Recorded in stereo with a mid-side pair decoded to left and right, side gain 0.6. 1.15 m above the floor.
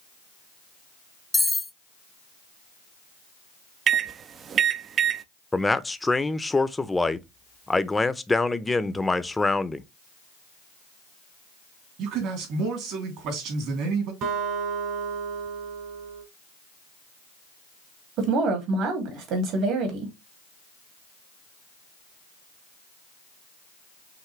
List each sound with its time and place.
1.3 s cutlery clinking: 15° left, 0.8 m
3.9 s a microwave: 40° right, 0.5 m
5.5 s a man speaking: 10° left, 0.7 m
12.0 s a man speaking: 60° right, 3 m
14.2 s a guitar: 65° right, 3.5 m
18.2 s a woman speaking: 65° right, 2.5 m